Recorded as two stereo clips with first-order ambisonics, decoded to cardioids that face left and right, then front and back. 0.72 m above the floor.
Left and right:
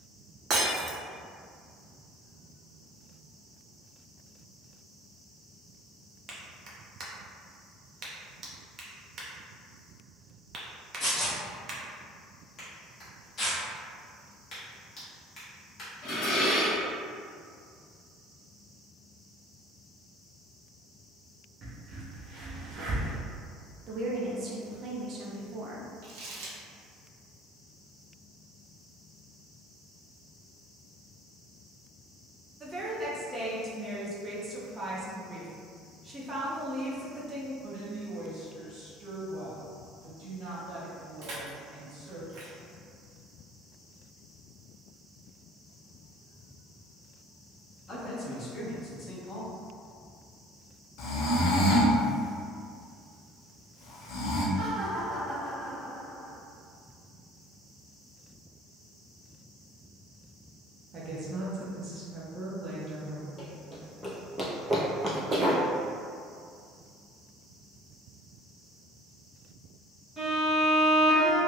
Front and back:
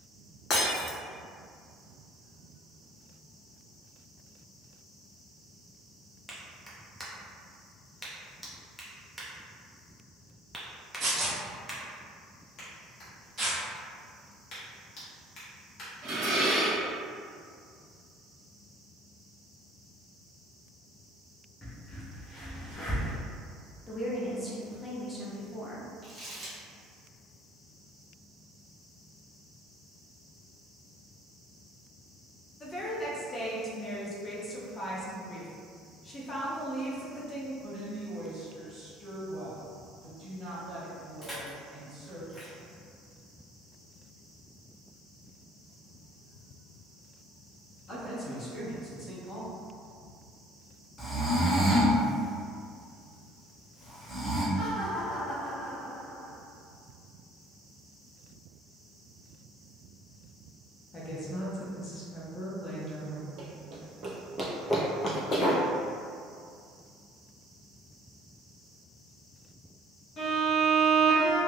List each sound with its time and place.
0.5 s breaking glass: 35° right, 0.8 m
6.3 s a clap: 90° right, 0.6 m
11.0 s tearing paper: 135° left, 1.1 m
12.6 s a clap: 40° left, 1.1 m
16.0 s dishes clattering: 130° left, 0.9 m
21.6 s a crack: 60° right, 0.7 m
23.9 s a woman speaking: 75° right, 0.6 m
26.0 s crumpling: 95° right, 1.1 m
32.6 s a woman speaking: 35° right, 0.5 m
37.6 s a woman speaking: 110° right, 1.9 m
41.2 s crushing: 85° right, 0.8 m
47.9 s a man speaking: 40° left, 1.0 m
51.0 s snoring: 80° left, 0.6 m
54.6 s laughter: 120° right, 0.8 m
60.9 s a woman speaking: 45° right, 0.6 m
63.4 s running footsteps: 165° left, 1.0 m; by 65.6 s 35° right, 1.0 m
70.2 s a violin: 10° right, 1.2 m